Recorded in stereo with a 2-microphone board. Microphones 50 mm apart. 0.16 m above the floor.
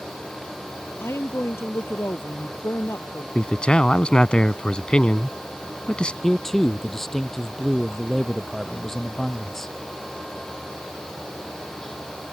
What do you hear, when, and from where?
1.0 s a woman speaking: 55° left (ahead or behind)
3.4 s a man speaking: 20° left (ahead or behind)
6.2 s a man speaking: 10° left (ahead or behind)